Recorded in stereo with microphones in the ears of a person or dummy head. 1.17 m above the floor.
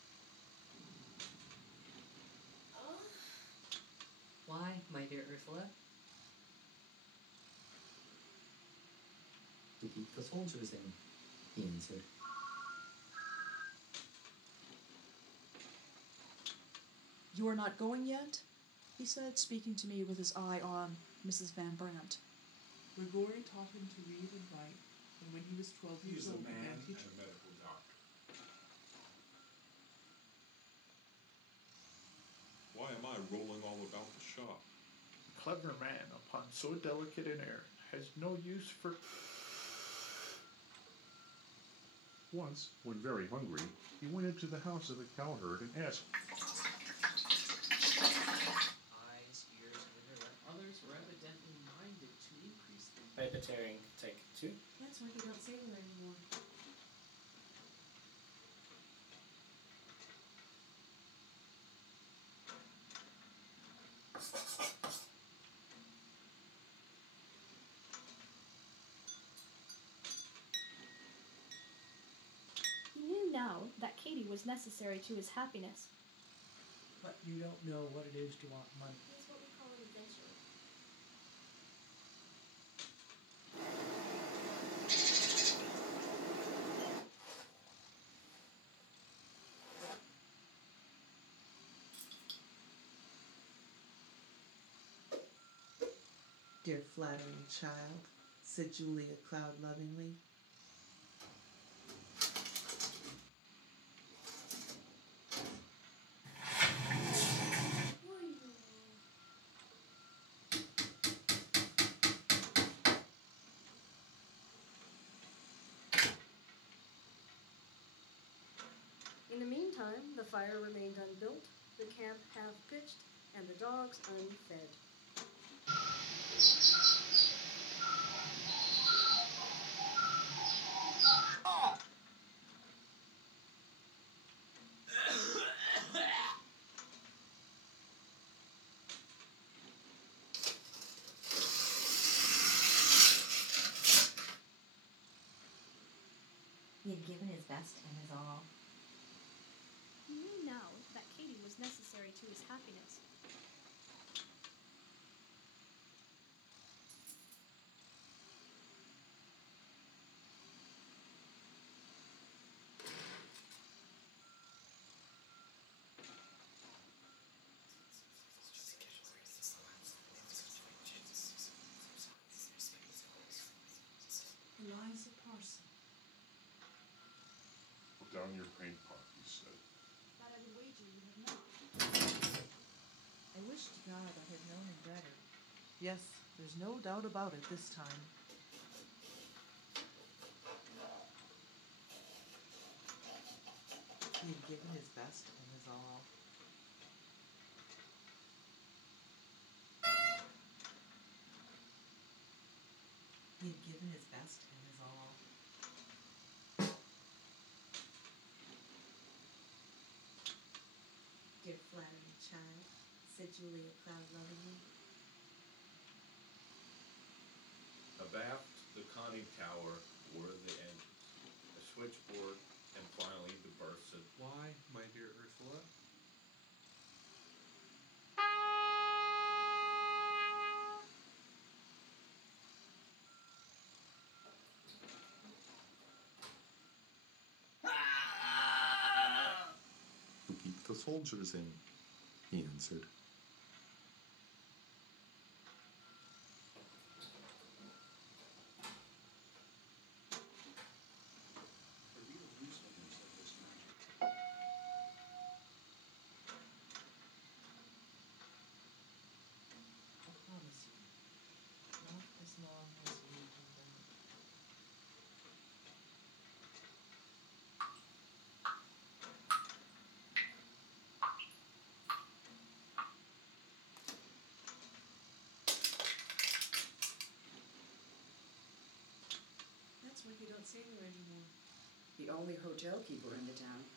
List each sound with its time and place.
0.6 s an explosion: 15° right (ahead or behind), 0.8 m
2.7 s laughter: 85° right, 2.5 m
4.5 s a man speaking: 10° right (ahead or behind), 1.3 m
9.8 s a man speaking: 65° right (ahead or behind), 2.5 m
12.2 s a ringtone: 80° right, 1.9 m
17.3 s a woman speaking: 25° right (ahead or behind), 0.6 m
23.0 s a woman speaking: 60° left (ahead or behind), 0.6 m
26.0 s a man speaking: 60° right (ahead or behind), 1.6 m
32.7 s a man speaking: 35° left (ahead or behind), 0.9 m
35.3 s a man speaking: 40° left (ahead or behind), 0.7 m
39.0 s breathing: 90° right, 1.2 m
42.3 s a man speaking: 10° right (ahead or behind), 0.5 m
46.1 s dripping: 5° right (ahead or behind), 1.7 m
48.9 s a man speaking: 75° right (ahead or behind), 2.5 m
50.4 s a woman speaking: 25° right (ahead or behind), 1.2 m
53.2 s tearing paper: 55° right (ahead or behind), 1.1 m
54.8 s a woman speaking: 65° right (ahead or behind), 1.2 m
64.1 s writing: 70° right (ahead or behind), 3 m
69.1 s a clink: 60° right (ahead or behind), 3 m
70.5 s a clink: 55° right (ahead or behind), 0.8 m
73.0 s a woman speaking: 30° right (ahead or behind), 0.7 m
77.0 s a man speaking: 60° left (ahead or behind), 1.0 m
79.1 s a woman speaking: 50° right (ahead or behind), 3.5 m
83.5 s a bird: 65° right (ahead or behind), 1.6 m
87.1 s a zipper: 10° left (ahead or behind), 0.8 m
91.9 s keys jangling: 35° right (ahead or behind), 1.0 m
95.1 s a whoosh: 60° right (ahead or behind), 1.5 m
96.6 s a woman speaking: 60° right (ahead or behind), 0.6 m
101.2 s a cupboard door: 75° right (ahead or behind), 2.5 m
106.2 s a sliding door: 5° right (ahead or behind), 2.5 m
108.0 s a child speaking: centre (ahead or behind), 2.5 m
110.5 s hammering: 70° right (ahead or behind), 3 m
115.9 s a door slam: 80° right, 3 m
119.3 s a woman speaking: 75° left (ahead or behind), 0.7 m
125.7 s a bird: 45° right (ahead or behind), 1.4 m
131.4 s a shout: 15° right (ahead or behind), 0.6 m
134.9 s a cough: 35° right (ahead or behind), 1.2 m
140.3 s tearing paper: 70° right (ahead or behind), 1.9 m
146.8 s a woman speaking: 30° right (ahead or behind), 1.1 m
150.1 s a woman speaking: 75° left (ahead or behind), 0.5 m
156.9 s a dropped coin: 75° right (ahead or behind), 3 m
162.8 s a gunshot: 65° left (ahead or behind), 0.8 m
167.7 s whispering: 60° left (ahead or behind), 0.8 m
174.6 s a woman speaking: 45° right (ahead or behind), 1.1 m
178.0 s a man speaking: centre (ahead or behind), 1.8 m
180.2 s a woman speaking: 90° right, 1.1 m
181.7 s a rattle: 75° right (ahead or behind), 1.1 m
183.3 s a woman speaking: 55° right (ahead or behind), 0.5 m
185.8 s a woman speaking: 15° right (ahead or behind), 0.5 m
188.3 s chopping: 65° right (ahead or behind), 2.5 m
194.2 s a woman speaking: 65° left (ahead or behind), 0.7 m
199.8 s a door slam: 20° right (ahead or behind), 1.6 m
203.4 s a woman speaking: 45° right (ahead or behind), 3.5 m
206.6 s a snare drum: 15° left (ahead or behind), 1.0 m
211.4 s a woman speaking: 65° right (ahead or behind), 3 m
218.0 s a man speaking: 60° right (ahead or behind), 3 m
224.2 s a man speaking: 60° right (ahead or behind), 1.0 m
228.2 s a trumpet: centre (ahead or behind), 1.0 m
234.2 s footsteps: 65° right (ahead or behind), 3 m; by 236.5 s 60° right (ahead or behind), 2 m
237.6 s a scream: 40° left (ahead or behind), 1.2 m
240.3 s a man speaking: 75° right (ahead or behind), 0.6 m
246.6 s footsteps: centre (ahead or behind), 2.5 m; by 251.5 s 55° right (ahead or behind), 3 m
251.8 s a man speaking: 75° right (ahead or behind), 2.5 m
254.0 s a piano: 60° right (ahead or behind), 0.6 m
260.1 s a woman speaking: 35° right (ahead or behind), 3 m
267.6 s dripping: 25° right (ahead or behind), 1.4 m
273.8 s a microwave: 15° left (ahead or behind), 0.6 m
275.5 s crushing: 45° right (ahead or behind), 1.5 m
279.8 s a woman speaking: 55° right (ahead or behind), 1.6 m
282.0 s a woman speaking: 60° right (ahead or behind), 1.5 m